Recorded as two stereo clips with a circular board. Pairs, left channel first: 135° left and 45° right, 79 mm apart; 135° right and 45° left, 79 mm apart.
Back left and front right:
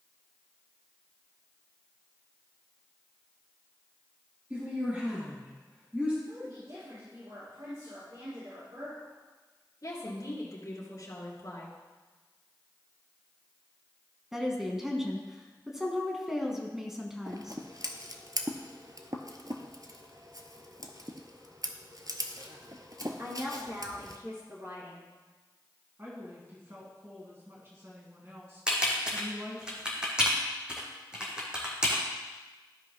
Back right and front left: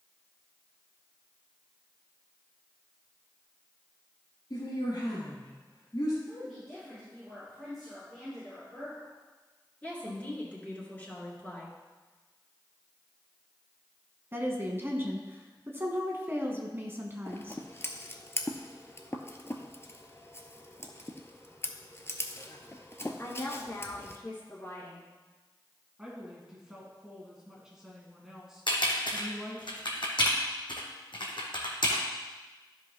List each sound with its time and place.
4.5 s a woman speaking: 115° right, 3 m
6.3 s a woman speaking: 45° right, 4 m
9.8 s a woman speaking: 160° left, 2.5 m
14.3 s a woman speaking: 35° left, 1.2 m
17.3 s scissors: 80° right, 0.7 m
23.2 s a woman speaking: 90° right, 2.5 m
26.0 s a woman speaking: 30° right, 1.9 m
28.7 s typing on a keyboard: 125° right, 1.9 m